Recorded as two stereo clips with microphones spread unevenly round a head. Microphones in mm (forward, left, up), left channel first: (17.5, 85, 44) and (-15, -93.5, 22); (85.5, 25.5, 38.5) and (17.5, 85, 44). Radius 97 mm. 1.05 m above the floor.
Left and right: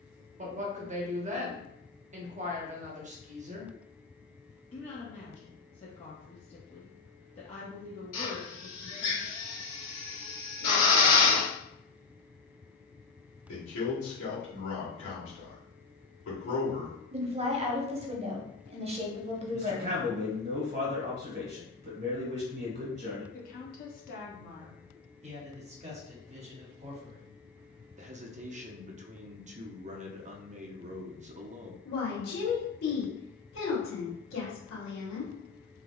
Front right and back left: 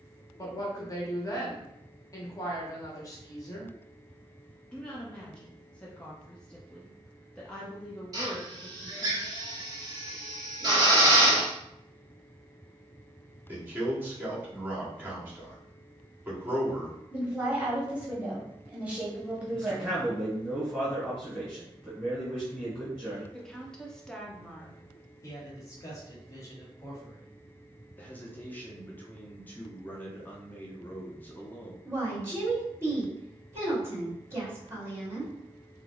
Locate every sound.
0.4 s a woman speaking: 80° right, 0.8 m
4.7 s a woman speaking: 30° left, 0.8 m
8.1 s a drill: 90° left, 2.0 m
13.5 s a man speaking: 70° left, 1.9 m
17.1 s a woman speaking: 145° right, 0.7 m
19.5 s a man speaking: 135° right, 1.0 m
23.3 s a woman speaking: 40° left, 1.0 m
25.2 s a man speaking: 75° right, 1.1 m
28.0 s a man speaking: 100° right, 0.5 m
31.9 s a woman speaking: 75° left, 1.9 m